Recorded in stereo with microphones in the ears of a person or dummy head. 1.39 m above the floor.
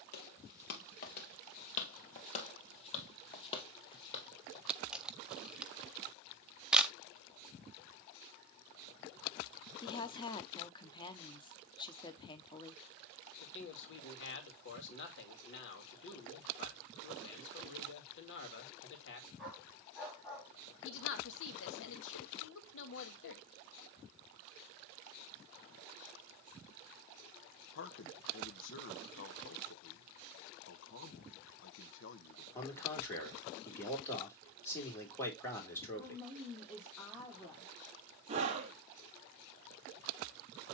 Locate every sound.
0.1 s footsteps: 50° left (ahead or behind), 2 m; by 4.6 s 25° left (ahead or behind), 3 m
4.7 s a camera shutter: centre (ahead or behind), 0.5 m
9.8 s a woman speaking: 25° left (ahead or behind), 0.9 m
13.4 s a man speaking: 65° left (ahead or behind), 2.5 m
19.4 s a dog barking: 5° right (ahead or behind), 4.5 m
20.8 s a woman speaking: 75° left (ahead or behind), 1.6 m
27.8 s a man speaking: 65° left (ahead or behind), 1.1 m
32.5 s a man speaking: 10° left (ahead or behind), 3 m
35.9 s a woman speaking: centre (ahead or behind), 3 m
38.3 s a scream: 35° right (ahead or behind), 0.7 m